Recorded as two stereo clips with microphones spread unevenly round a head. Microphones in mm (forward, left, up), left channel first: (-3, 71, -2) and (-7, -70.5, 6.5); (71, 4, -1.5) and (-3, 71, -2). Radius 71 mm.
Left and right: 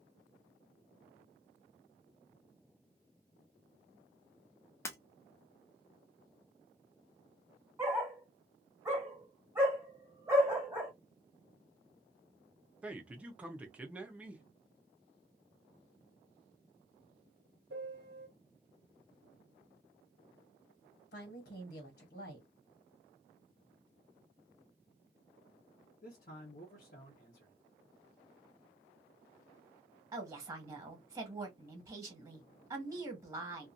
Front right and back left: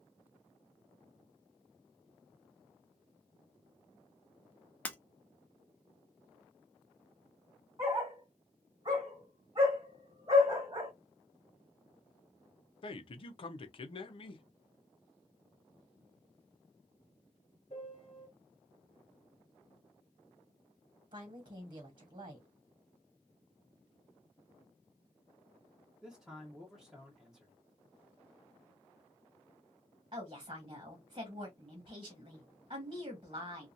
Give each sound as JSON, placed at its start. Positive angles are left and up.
{"t": 4.8, "sound": "breaking glass", "azimuth_deg": 25, "distance_m": 0.7}
{"t": 7.8, "sound": "a dog barking", "azimuth_deg": -160, "distance_m": 1.3}
{"t": 12.8, "sound": "a man speaking", "azimuth_deg": -10, "distance_m": 0.6}
{"t": 17.7, "sound": "a piano", "azimuth_deg": -90, "distance_m": 0.9}
{"t": 21.1, "sound": "a woman speaking", "azimuth_deg": 105, "distance_m": 1.5}
{"t": 26.0, "sound": "a man speaking", "azimuth_deg": 50, "distance_m": 0.9}
{"t": 30.1, "sound": "a woman speaking", "azimuth_deg": -160, "distance_m": 1.3}